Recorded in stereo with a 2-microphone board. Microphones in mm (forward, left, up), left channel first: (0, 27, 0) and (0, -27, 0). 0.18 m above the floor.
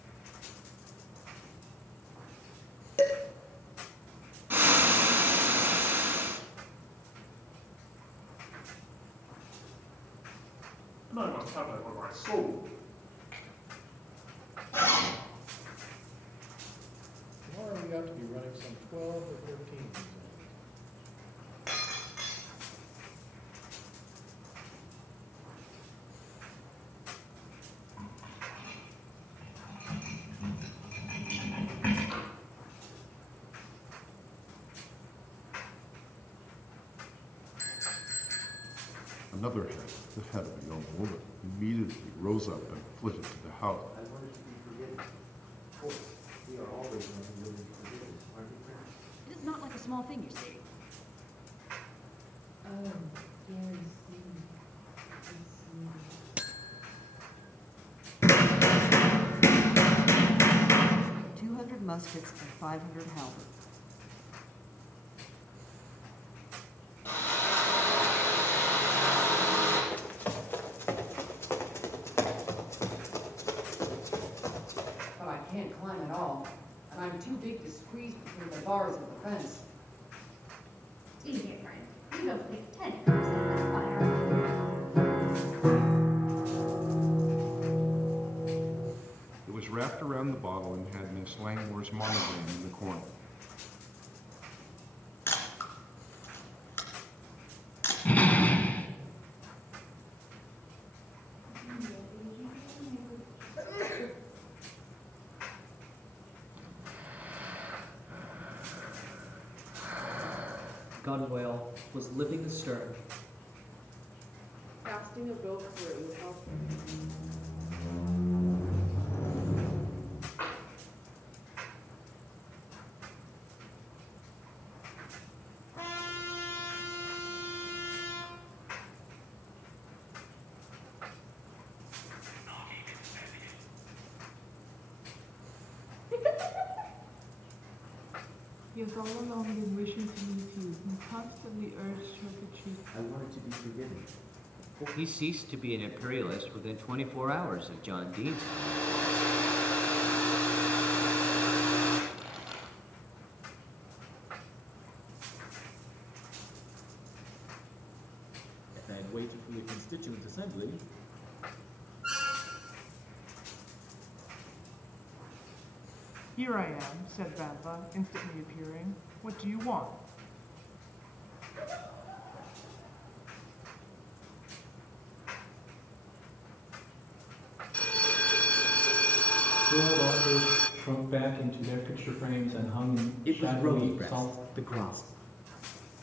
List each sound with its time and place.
3.0 s dishes clattering: 55° left (ahead or behind), 3.5 m
4.5 s frying: 45° right (ahead or behind), 1.9 m
11.1 s a man speaking: centre (ahead or behind), 6.5 m
13.3 s a finger snap: 25° left (ahead or behind), 9.5 m
14.7 s a zipper: 50° left (ahead or behind), 4.5 m
17.5 s a man speaking: 30° right (ahead or behind), 3.5 m
21.7 s breaking glass: 5° left (ahead or behind), 8 m
28.0 s a rattle: 30° left (ahead or behind), 10 m
32.1 s tapping: centre (ahead or behind), 6.5 m
37.6 s a bicycle bell: 65° left (ahead or behind), 4.5 m
39.3 s a man speaking: 15° left (ahead or behind), 1.2 m
43.9 s a man speaking: 15° left (ahead or behind), 8 m
49.3 s a woman speaking: 15° left (ahead or behind), 1.1 m
52.6 s a woman speaking: 15° right (ahead or behind), 7 m
56.4 s a buzzer: 25° right (ahead or behind), 0.8 m
58.2 s hammering: 60° left (ahead or behind), 2.5 m
61.4 s a woman speaking: 25° left (ahead or behind), 1.1 m
67.0 s sawing: 45° left (ahead or behind), 5.5 m
69.9 s running footsteps: 35° left (ahead or behind), 3 m; by 75.1 s 85° left, 5 m
75.2 s a woman speaking: 5° right (ahead or behind), 9 m
81.2 s a woman speaking: 5° right (ahead or behind), 10 m
83.1 s a piano: 5° left (ahead or behind), 4 m
89.5 s a man speaking: 30° right (ahead or behind), 1.1 m
92.0 s a zipper: 70° left (ahead or behind), 3.5 m
95.3 s a camera shutter: 50° left (ahead or behind), 2.5 m
98.0 s a door slam: 35° left (ahead or behind), 1.2 m
101.5 s a woman speaking: 15° left (ahead or behind), 10 m
103.6 s a sneeze: 65° left (ahead or behind), 3.5 m
106.5 s breathing: 30° right (ahead or behind), 1.7 m
111.0 s a man speaking: 35° right (ahead or behind), 2.0 m
114.8 s a woman speaking: 30° right (ahead or behind), 2.5 m
116.5 s a squeak: 55° left (ahead or behind), 1.7 m
120.4 s tapping: 40° left (ahead or behind), 7.5 m
125.8 s a trumpet: 50° left (ahead or behind), 4 m
132.4 s whispering: 45° right (ahead or behind), 2.5 m
136.1 s a giggle: 15° right (ahead or behind), 3.5 m
138.8 s a woman speaking: 40° right (ahead or behind), 1.3 m
142.9 s a man speaking: 15° right (ahead or behind), 6 m
145.0 s a man speaking: 25° right (ahead or behind), 1.4 m
148.2 s a hair dryer: 30° left (ahead or behind), 3.5 m
152.1 s a pop: 10° right (ahead or behind), 7 m
158.8 s a man speaking: 60° left (ahead or behind), 1.8 m
162.0 s a squeak: 20° right (ahead or behind), 1.2 m
166.4 s a woman speaking: 25° left (ahead or behind), 1.2 m
171.6 s laughter: 60° left (ahead or behind), 4 m
177.7 s a bell: 30° left (ahead or behind), 0.6 m
179.7 s a man speaking: 40° left (ahead or behind), 6 m
183.2 s a man speaking: 35° left (ahead or behind), 2.5 m